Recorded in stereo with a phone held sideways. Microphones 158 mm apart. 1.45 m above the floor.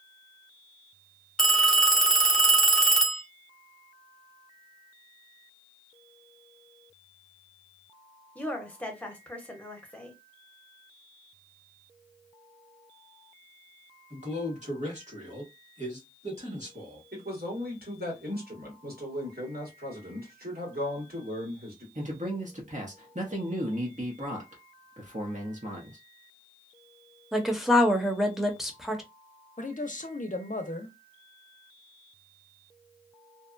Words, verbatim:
You are a steadfast person, Alexei. Globe terrestrial is the tennis ball. It was only to that instrument Mister Lincoln, as president, should have gone to learn his duty. And to bring this to pass, nothing new need be brought before men's minds. Like a flower, her red lips part. But he does so need a mother.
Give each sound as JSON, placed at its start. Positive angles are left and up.
{"t": 1.4, "sound": "a phone ringing", "side_deg": 5, "distance_m": 0.6}
{"t": 8.3, "sound": "a woman speaking", "side_deg": 10, "distance_m": 0.8}
{"t": 14.1, "sound": "a man speaking", "side_deg": -50, "distance_m": 1.5}
{"t": 17.1, "sound": "a man speaking", "side_deg": -90, "distance_m": 1.6}
{"t": 21.9, "sound": "a man speaking", "side_deg": -55, "distance_m": 0.7}
{"t": 27.3, "sound": "a woman speaking", "side_deg": 0, "distance_m": 0.7}
{"t": 29.6, "sound": "a man speaking", "side_deg": 60, "distance_m": 0.5}